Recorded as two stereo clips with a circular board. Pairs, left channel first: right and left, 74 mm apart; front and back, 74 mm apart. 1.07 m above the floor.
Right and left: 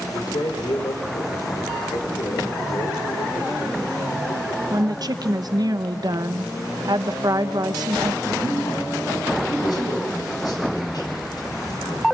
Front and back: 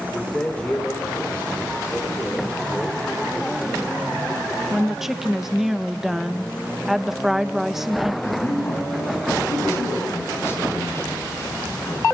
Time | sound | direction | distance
0.1 | a man speaking | 75° right | 4 m
4.7 | a woman speaking | 95° left | 1.1 m
8.2 | a man speaking | 60° right | 7.5 m